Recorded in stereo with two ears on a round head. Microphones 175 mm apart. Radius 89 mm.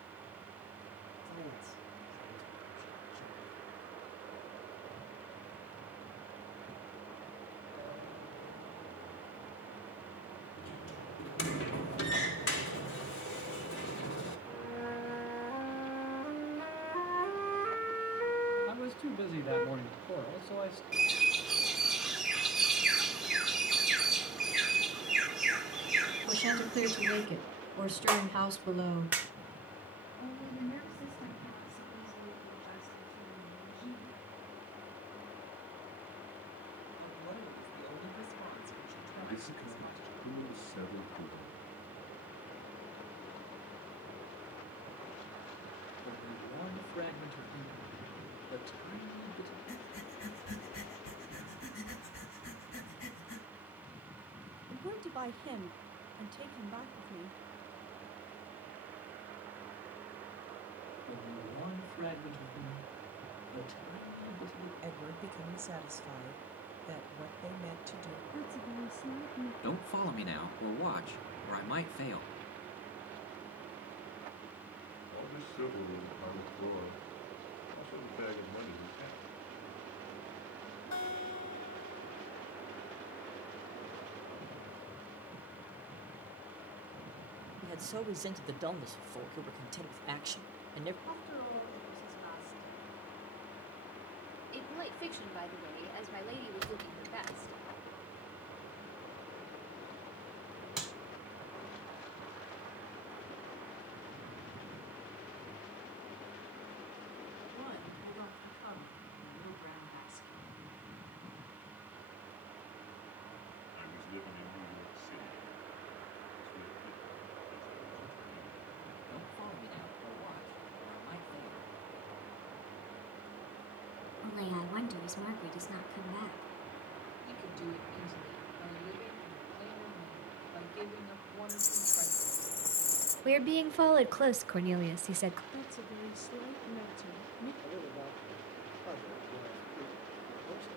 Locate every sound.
1.2 s a man speaking: 65° left (ahead or behind), 7.5 m; by 3.6 s 55° left (ahead or behind), 4 m
7.8 s a sliding door: 60° left (ahead or behind), 2.5 m
14.5 s a flute: 10° left (ahead or behind), 1.5 m
18.7 s a man speaking: 25° left (ahead or behind), 1.3 m
20.9 s a bird: 5° right (ahead or behind), 0.6 m
26.3 s a woman speaking: 30° right (ahead or behind), 2.5 m
28.1 s a clap: 10° right (ahead or behind), 0.9 m
30.2 s a woman speaking: 45° left (ahead or behind), 6.5 m
37.0 s a woman speaking: 50° left (ahead or behind), 6.5 m
39.2 s a man speaking: 65° left (ahead or behind), 10 m
46.0 s a man speaking: 55° left (ahead or behind), 1.7 m
49.7 s breathing: 70° left (ahead or behind), 2.5 m
54.7 s a woman speaking: 25° right (ahead or behind), 0.9 m
61.1 s a man speaking: 40° left (ahead or behind), 6 m
64.8 s a woman speaking: 10° right (ahead or behind), 0.8 m
68.3 s a woman speaking: 60° left (ahead or behind), 9.5 m
69.6 s a man speaking: 65° left (ahead or behind), 1.0 m
75.1 s a man speaking: 75° left (ahead or behind), 1.4 m
80.9 s a guitar: 40° left (ahead or behind), 6 m
87.6 s a man speaking: 20° right (ahead or behind), 0.8 m
91.0 s a woman speaking: 70° left (ahead or behind), 2.5 m
94.5 s a woman speaking: 15° left (ahead or behind), 2.0 m
96.6 s a squeak: 65° right (ahead or behind), 0.6 m
100.8 s a clap: 5° right (ahead or behind), 2 m
107.5 s a woman speaking: 45° left (ahead or behind), 8.5 m
113.7 s a man speaking: 55° left (ahead or behind), 9 m
119.1 s a man speaking: 20° left (ahead or behind), 1.9 m
124.2 s a woman speaking: 70° left (ahead or behind), 2.5 m
127.2 s a woman speaking: 5° left (ahead or behind), 3.5 m
131.5 s a rattle: 30° left (ahead or behind), 1.0 m
133.2 s a woman speaking: 55° right (ahead or behind), 0.5 m
135.5 s a woman speaking: 50° left (ahead or behind), 1.3 m
137.6 s a man speaking: 10° left (ahead or behind), 2 m